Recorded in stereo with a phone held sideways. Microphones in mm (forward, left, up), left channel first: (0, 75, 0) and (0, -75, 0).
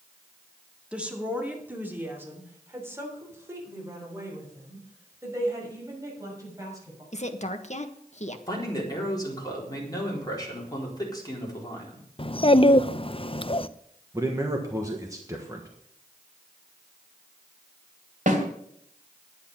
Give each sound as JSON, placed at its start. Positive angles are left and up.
{"t": 0.9, "sound": "a woman speaking", "side_deg": -5, "distance_m": 2.0}
{"t": 7.1, "sound": "a woman speaking", "side_deg": 50, "distance_m": 1.3}
{"t": 8.5, "sound": "a man speaking", "side_deg": 25, "distance_m": 4.0}
{"t": 12.2, "sound": "a child speaking", "side_deg": 40, "distance_m": 0.6}
{"t": 14.1, "sound": "a man speaking", "side_deg": -20, "distance_m": 1.4}
{"t": 18.3, "sound": "a snare drum", "side_deg": -60, "distance_m": 3.0}